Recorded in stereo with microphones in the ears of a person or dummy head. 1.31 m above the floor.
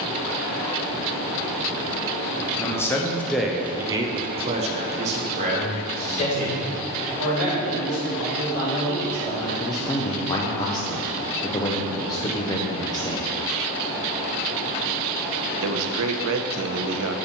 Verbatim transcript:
On the seventh day, he gave the pleasure a piece of bread and tea. His friend might ask him if the waiting list could be ready the next day. There was great bread till the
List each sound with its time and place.
2.6 s a man speaking: 15° left (ahead or behind), 0.9 m; by 6.5 s 35° right (ahead or behind), 1.5 m
5.5 s a man speaking: 35° left (ahead or behind), 1.7 m
7.2 s a man speaking: 35° left (ahead or behind), 2.5 m
9.6 s a man speaking: 25° left (ahead or behind), 0.7 m
15.6 s a man speaking: 75° right (ahead or behind), 0.6 m